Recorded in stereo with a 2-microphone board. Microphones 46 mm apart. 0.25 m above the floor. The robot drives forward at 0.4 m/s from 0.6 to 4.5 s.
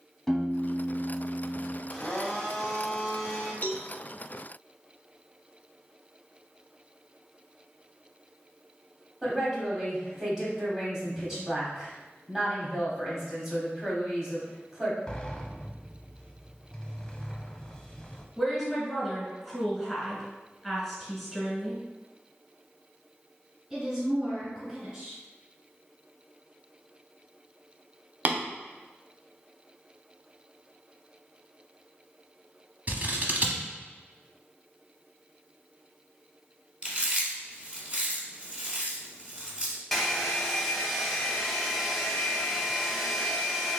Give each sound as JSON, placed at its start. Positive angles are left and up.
{"t": 0.3, "sound": "a piano", "side_deg": 0, "distance_m": 0.8}
{"t": 1.9, "sound": "a blender", "side_deg": 15, "distance_m": 0.7}
{"t": 3.6, "sound": "a cowbell", "side_deg": 40, "distance_m": 0.5}
{"t": 9.2, "sound": "a woman speaking", "side_deg": -10, "distance_m": 1.4}
{"t": 15.1, "sound": "a sliding door", "side_deg": 15, "distance_m": 0.6}
{"t": 18.4, "sound": "a woman speaking", "side_deg": 0, "distance_m": 1.3}
{"t": 23.7, "sound": "a woman speaking", "side_deg": -20, "distance_m": 1.8}
{"t": 28.2, "sound": "tapping", "side_deg": -40, "distance_m": 0.6}
{"t": 32.9, "sound": "scissors", "side_deg": -40, "distance_m": 0.7}
{"t": 36.8, "sound": "chewing", "side_deg": -30, "distance_m": 1.1}
{"t": 39.9, "sound": "a hair dryer", "side_deg": 5, "distance_m": 0.7}